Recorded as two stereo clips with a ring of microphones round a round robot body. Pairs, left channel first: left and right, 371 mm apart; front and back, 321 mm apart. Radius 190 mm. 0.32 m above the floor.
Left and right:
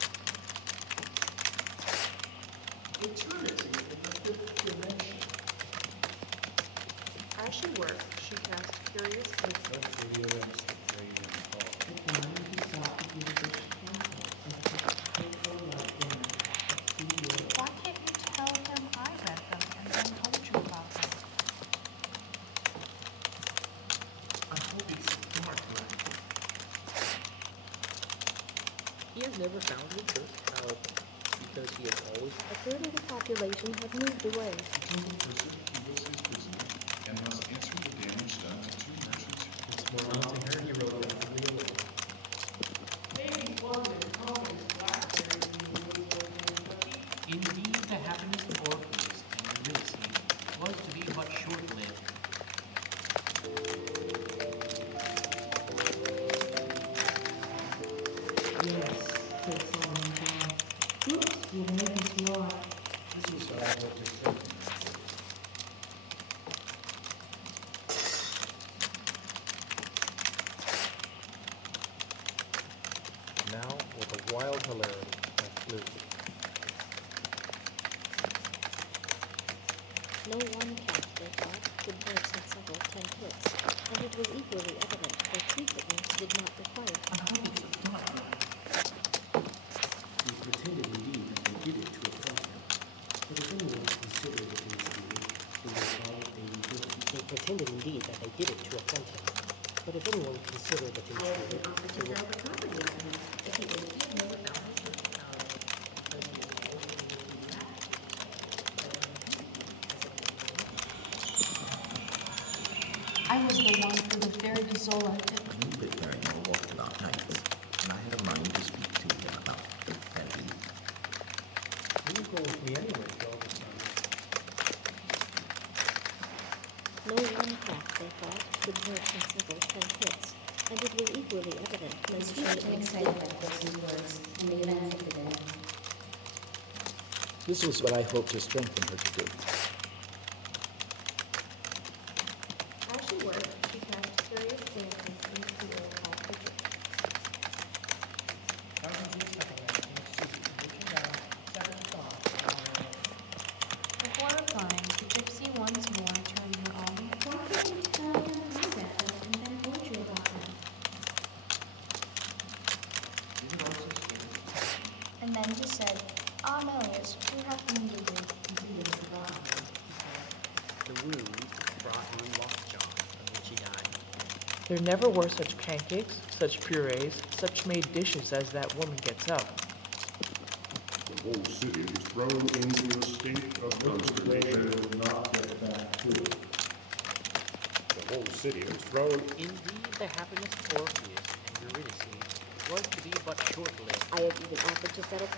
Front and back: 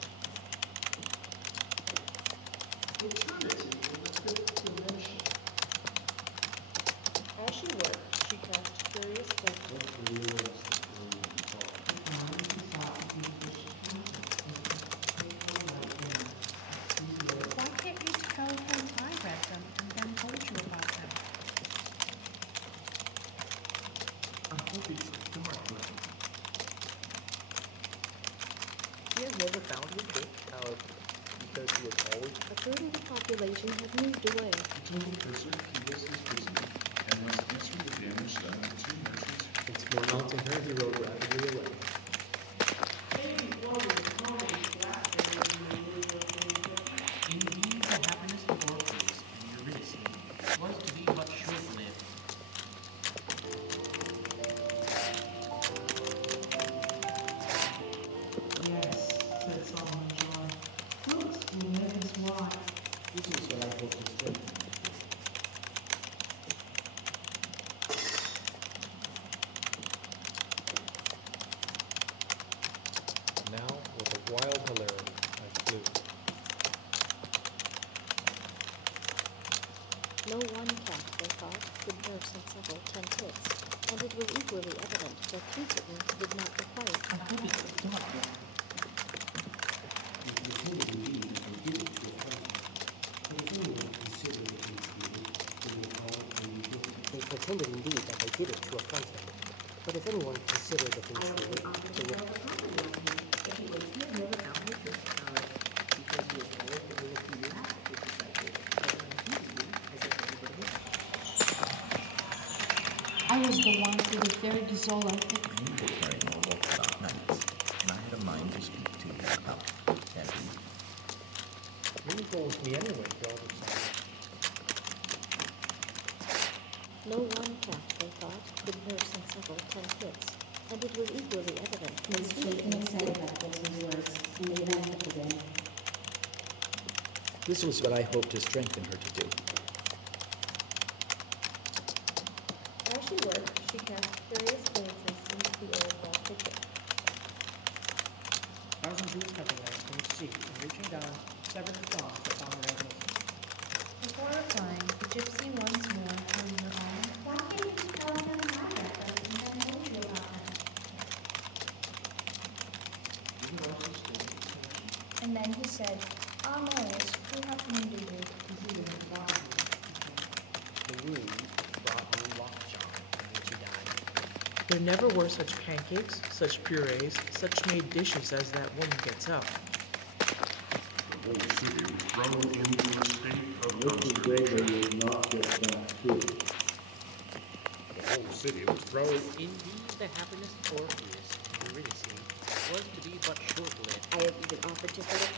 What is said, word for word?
Eternity in the fifth dimension. As she worked, she cast curious inquiries. The ground is thought to be such concepts as spatial lighting, exterior. Why can't you tell him I read them and then told you about them? I hope he's smart, right? He has never found his fish out because he has always... A third of the population have moved away. I told the person he was his business and must answer the damage done to your message. It's more out to him he rode rapidly away. Baby William Tony's blackberries in the Louisville Kentucky. Indeed, the happiness of Orpheus in Ulysses was to be but short-lived. Yes, said Solomon John. Books will make us wise. This is all but disturbing. Now, with a wild hilarity, I flew. No one cat, they thought, could nurse and suckle ten kits, and it was equally evident that three kittens did not require it. I hope it's a smart one. We pretended indeed that they did it to affront him. But if anyone considered it untrue, they were found guilty. They pretended indeed that they did it to affront him. But if anyone considered it untrue, I have been offered to sell the property of him, but he has never found his fish pouch because he has always been looking lavishly respectable, and he has a favorite woman. I was the one who was very dissolute. I knew that Gary Moore walked about nights, and I had a mind to speak to him about Betty. You will go with me anyway, the elder decided. No one cat, they thought, could nurse and suckle ten kits, and it was equally evident that three kittens did that person's works in the events of the day. This was what I hoped to strengthen her to do. As she worked, she cast curious glances into the old vault pitcher. Thousands of speculators will seek in reaching down severed claws to find their missing. Before replying, the gypsy once more turned her own. Why can't you tell him I read them and then told you about them? David Arthur stated the question. And then he said, "Ah, Marius, what happened to you?" You seem to have forgotten him, my friend. The wound brought on lockjaw, from which he died. There never were such pancakes, such purees, such made dishes as that woman gets up. The whole city was thrown into a state of consternation. Would not get back to it. The whole city was thrown. Indeed, the happiness of Orpheus in Eurydice was to be but short-lived. I have even offered to set up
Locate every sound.
3.0 s a woman speaking: 50° right, 4.5 m; by 5.3 s 55° right, 8 m
7.3 s a woman speaking: 60° right, 1.4 m
9.7 s a man speaking: 80° right, 4.5 m
11.9 s a woman speaking: 20° left, 8.5 m
17.6 s a woman speaking: 60° left, 1.9 m
24.5 s a man speaking: 100° right, 4 m
29.1 s a man speaking: 75° right, 1.0 m
32.5 s a woman speaking: 175° left, 1.0 m
34.8 s a man speaking: 40° left, 6.5 m
39.7 s a man speaking: 100° left, 6 m
43.2 s a woman speaking: 50° left, 10 m
47.3 s a man speaking: 130° right, 2.5 m
53.4 s a piano: 155° right, 1.8 m
58.6 s a woman speaking: 15° left, 3.5 m
63.1 s a man speaking: 80° right, 6.5 m
67.9 s breaking glass: 90° right, 9.5 m
73.4 s a man speaking: 160° left, 1.3 m
80.2 s a woman speaking: 50° left, 0.8 m
87.1 s a man speaking: 125° right, 9.5 m
90.2 s a man speaking: 30° left, 5.5 m
97.1 s a man speaking: 65° left, 1.1 m
101.2 s a woman speaking: 30° left, 5 m
104.0 s a man speaking: 100° left, 5.5 m
110.7 s a bird: 30° right, 3.5 m
113.3 s a woman speaking: 110° left, 3 m
115.5 s a man speaking: 135° right, 2 m
122.0 s a man speaking: 130° left, 1.9 m
127.0 s a woman speaking: 130° right, 0.9 m
132.1 s a woman speaking: 85° right, 7.5 m
137.5 s a man speaking: 150° right, 1.0 m
142.9 s a woman speaking: 55° left, 1.6 m
148.8 s a man speaking: 90° left, 6 m
154.0 s a woman speaking: 120° right, 1.9 m
157.2 s a woman speaking: 15° right, 6.5 m
163.4 s a man speaking: 120° right, 9 m
165.2 s a woman speaking: 120° right, 1.9 m
168.5 s a woman speaking: 130° right, 7 m
170.9 s a man speaking: 130° right, 1.1 m
174.7 s a woman speaking: 5° left, 1.0 m
181.1 s a man speaking: 160° right, 3.5 m
183.7 s a man speaking: 70° left, 4.5 m
188.0 s a man speaking: 35° right, 1.3 m
189.4 s a man speaking: 175° right, 1.0 m
194.1 s a woman speaking: 155° right, 0.9 m